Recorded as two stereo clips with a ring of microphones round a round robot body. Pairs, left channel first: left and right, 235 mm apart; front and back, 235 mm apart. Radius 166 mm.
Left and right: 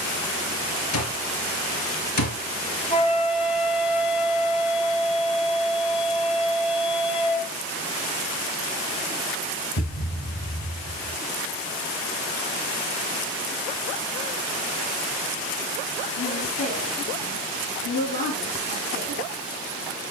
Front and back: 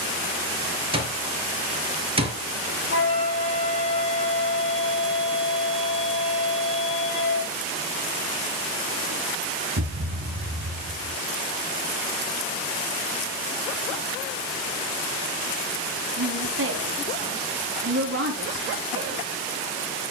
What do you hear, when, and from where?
0.9 s an alarm clock: 115° left, 3.5 m
2.9 s a flute: 30° left, 5 m
9.8 s a thud: 155° left, 2.5 m
16.2 s a woman speaking: 155° left, 2 m